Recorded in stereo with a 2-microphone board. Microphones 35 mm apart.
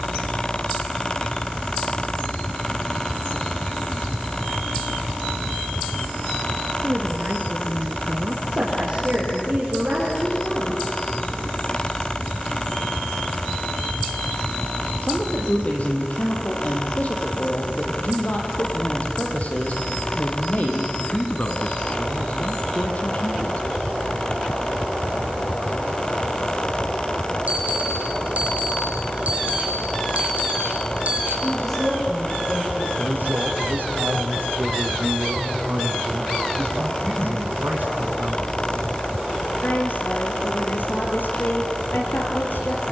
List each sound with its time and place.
6.8 s a woman speaking: 65° right (ahead or behind), 3 m; by 8.4 s 50° right (ahead or behind), 2 m
8.5 s a woman speaking: 30° right (ahead or behind), 6.5 m
15.0 s a man speaking: 45° left (ahead or behind), 5 m
21.0 s a man speaking: 45° left (ahead or behind), 2.0 m
27.5 s an alarm: 40° right (ahead or behind), 3.5 m
31.4 s a woman speaking: 10° left (ahead or behind), 8.5 m
33.0 s a man speaking: 65° right (ahead or behind), 7 m
39.6 s a woman speaking: 70° left (ahead or behind), 4.5 m